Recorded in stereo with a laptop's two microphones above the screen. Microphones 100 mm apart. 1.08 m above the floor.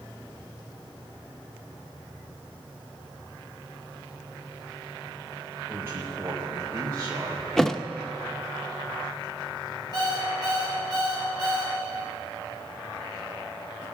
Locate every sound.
5.7 s a man speaking: 25° right (ahead or behind), 3.5 m
7.6 s a thud: 5° left (ahead or behind), 0.7 m
9.9 s an alarm clock: 45° left (ahead or behind), 6 m